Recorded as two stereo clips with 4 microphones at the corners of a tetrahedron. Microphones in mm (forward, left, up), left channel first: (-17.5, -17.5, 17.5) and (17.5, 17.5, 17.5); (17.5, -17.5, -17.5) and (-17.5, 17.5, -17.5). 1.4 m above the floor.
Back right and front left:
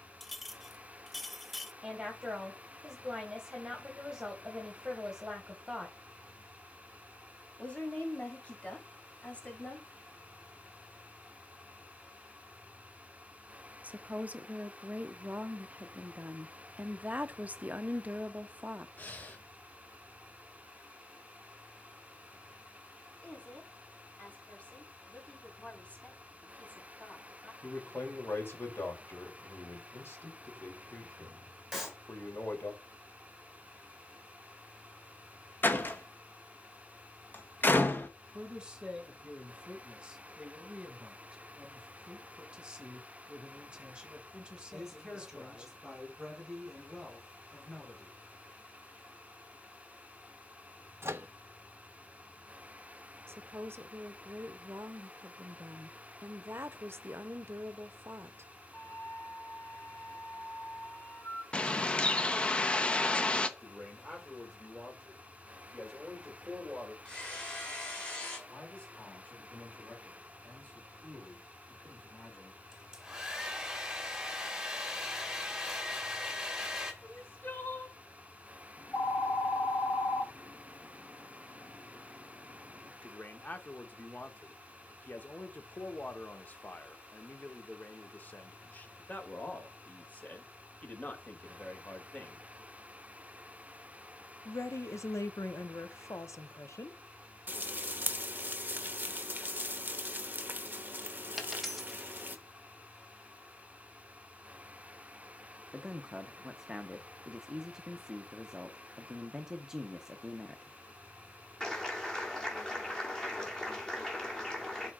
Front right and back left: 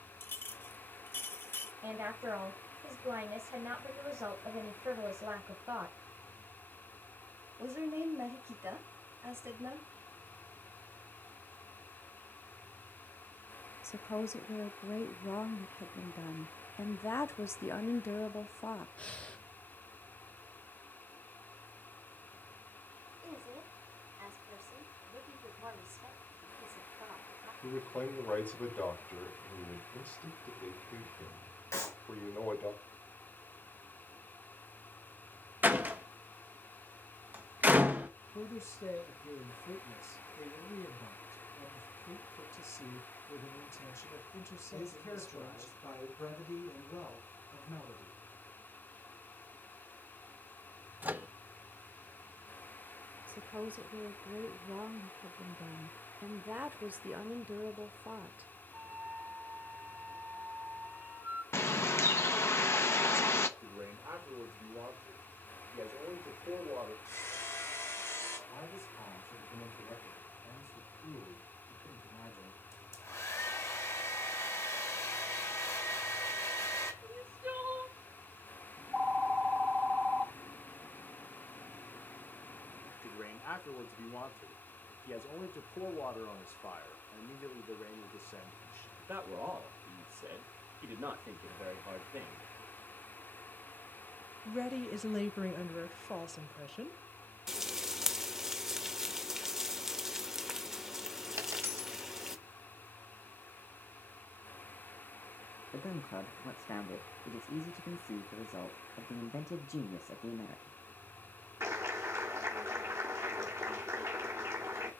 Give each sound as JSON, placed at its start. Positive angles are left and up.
{"t": 0.2, "sound": "a clink", "azimuth_deg": -45, "distance_m": 0.7}
{"t": 1.8, "sound": "a woman speaking", "azimuth_deg": 120, "distance_m": 1.5}
{"t": 7.6, "sound": "a woman speaking", "azimuth_deg": 165, "distance_m": 3.5}
{"t": 13.8, "sound": "a woman speaking", "azimuth_deg": -15, "distance_m": 0.6}
{"t": 19.0, "sound": "breathing", "azimuth_deg": -95, "distance_m": 1.3}
{"t": 23.2, "sound": "a woman speaking", "azimuth_deg": 165, "distance_m": 4.0}
{"t": 27.6, "sound": "a man speaking", "azimuth_deg": -95, "distance_m": 3.0}
{"t": 31.7, "sound": "a clap", "azimuth_deg": -45, "distance_m": 4.0}
{"t": 35.6, "sound": "a door slam", "azimuth_deg": -175, "distance_m": 1.1}
{"t": 38.3, "sound": "a man speaking", "azimuth_deg": -25, "distance_m": 2.0}
{"t": 44.7, "sound": "a man speaking", "azimuth_deg": -35, "distance_m": 6.0}
{"t": 51.0, "sound": "a microwave", "azimuth_deg": 80, "distance_m": 0.6}
{"t": 53.3, "sound": "a woman speaking", "azimuth_deg": 80, "distance_m": 0.7}
{"t": 58.7, "sound": "a flute", "azimuth_deg": 180, "distance_m": 1.4}
{"t": 61.5, "sound": "a bird", "azimuth_deg": -70, "distance_m": 0.8}
{"t": 63.6, "sound": "a man speaking", "azimuth_deg": 140, "distance_m": 2.5}
{"t": 67.0, "sound": "hammering", "azimuth_deg": -60, "distance_m": 5.0}
{"t": 68.5, "sound": "a man speaking", "azimuth_deg": -70, "distance_m": 5.0}
{"t": 72.7, "sound": "a hair dryer", "azimuth_deg": -30, "distance_m": 1.6}
{"t": 77.0, "sound": "crying", "azimuth_deg": 180, "distance_m": 3.0}
{"t": 78.8, "sound": "a phone ringing", "azimuth_deg": -140, "distance_m": 1.6}
{"t": 83.0, "sound": "a man speaking", "azimuth_deg": -80, "distance_m": 1.0}
{"t": 89.0, "sound": "a man speaking", "azimuth_deg": 170, "distance_m": 2.0}
{"t": 94.5, "sound": "a woman speaking", "azimuth_deg": -130, "distance_m": 0.8}
{"t": 97.5, "sound": "frying", "azimuth_deg": 60, "distance_m": 0.8}
{"t": 101.4, "sound": "a dropped coin", "azimuth_deg": 135, "distance_m": 1.5}
{"t": 105.7, "sound": "a man speaking", "azimuth_deg": -30, "distance_m": 0.8}
{"t": 111.6, "sound": "a clap", "azimuth_deg": 150, "distance_m": 2.5}